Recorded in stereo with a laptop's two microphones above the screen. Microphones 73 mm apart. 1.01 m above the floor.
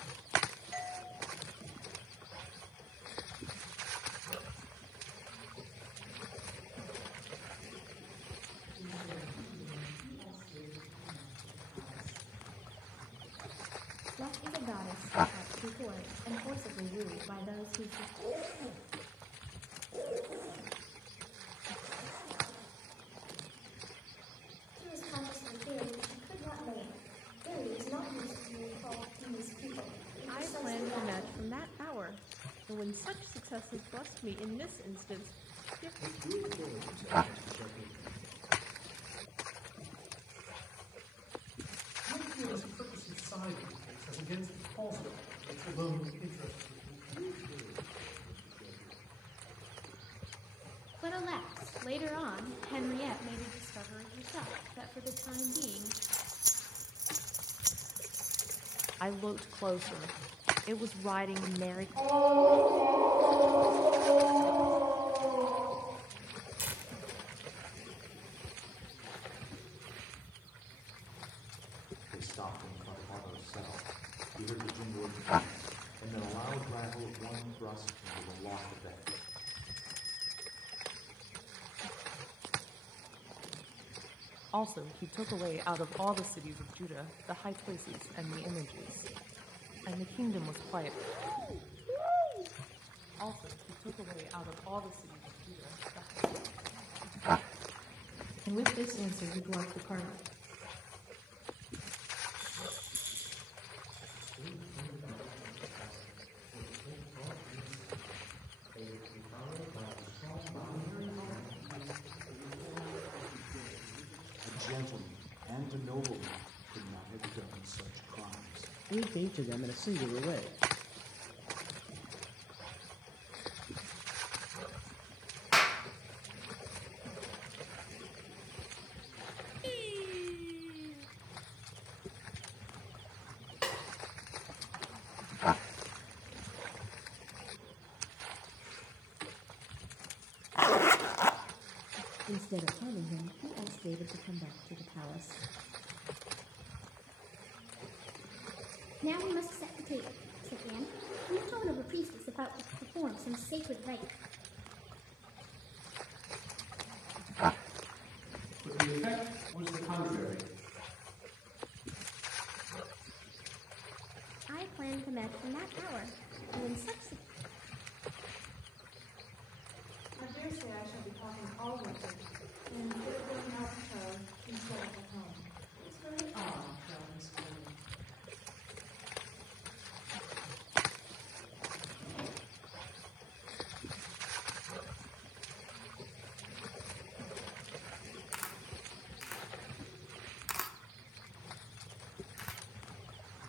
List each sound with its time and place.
0.7 s a doorbell: 10° right (ahead or behind), 4.5 m
4.3 s a finger snap: 65° left (ahead or behind), 1.0 m
8.8 s a woman speaking: 10° left (ahead or behind), 8 m
14.2 s a woman speaking: 25° right (ahead or behind), 1.5 m
18.2 s a zipper: 35° right (ahead or behind), 1.1 m
24.8 s a woman speaking: 40° left (ahead or behind), 5 m
30.3 s a woman speaking: 25° right (ahead or behind), 0.7 m
36.0 s a man speaking: 85° right, 3 m
42.0 s a man speaking: 45° left (ahead or behind), 4.5 m
46.9 s a man speaking: 65° left (ahead or behind), 3 m
51.0 s a woman speaking: 5° left (ahead or behind), 2.5 m
55.1 s keys jangling: 60° right (ahead or behind), 0.6 m
59.0 s a woman speaking: 5° left (ahead or behind), 0.7 m
62.0 s a scream: 55° right (ahead or behind), 2 m
66.6 s tearing paper: 30° right (ahead or behind), 1.1 m
72.1 s a man speaking: 80° left, 2.5 m
79.1 s a bell: 65° left (ahead or behind), 1.9 m
84.5 s a woman speaking: 25° right (ahead or behind), 0.5 m
91.1 s a bird: 25° right (ahead or behind), 0.7 m
93.2 s a woman speaking: 20° right (ahead or behind), 1.0 m
96.2 s a splash: 5° right (ahead or behind), 1.3 m
98.5 s a woman speaking: 20° left (ahead or behind), 1.3 m
102.4 s a rattle: 30° right (ahead or behind), 3.5 m
104.4 s a man speaking: 55° left (ahead or behind), 4 m
110.5 s a man speaking: 65° right (ahead or behind), 7.5 m
114.4 s a man speaking: 65° right (ahead or behind), 3 m
118.9 s a man speaking: 50° left (ahead or behind), 0.7 m
125.5 s a clap: centre (ahead or behind), 1.2 m
129.6 s singing: 5° left (ahead or behind), 0.5 m
133.6 s a snare drum: 15° left (ahead or behind), 2 m
140.6 s a zipper: 35° left (ahead or behind), 0.5 m
142.3 s a woman speaking: 45° right (ahead or behind), 1.0 m
149.0 s a woman speaking: 45° right (ahead or behind), 1.3 m
154.1 s a finger snap: 75° right (ahead or behind), 1.4 m
158.6 s a man speaking: 20° right (ahead or behind), 6.5 m
164.5 s a woman speaking: 30° right (ahead or behind), 1.1 m
166.2 s a drawer: 55° left (ahead or behind), 1.0 m
170.2 s a woman speaking: 70° left (ahead or behind), 4 m
175.8 s a woman speaking: 50° left (ahead or behind), 7 m
181.9 s a drawer: 20° left (ahead or behind), 0.7 m
188.3 s a camera shutter: centre (ahead or behind), 0.7 m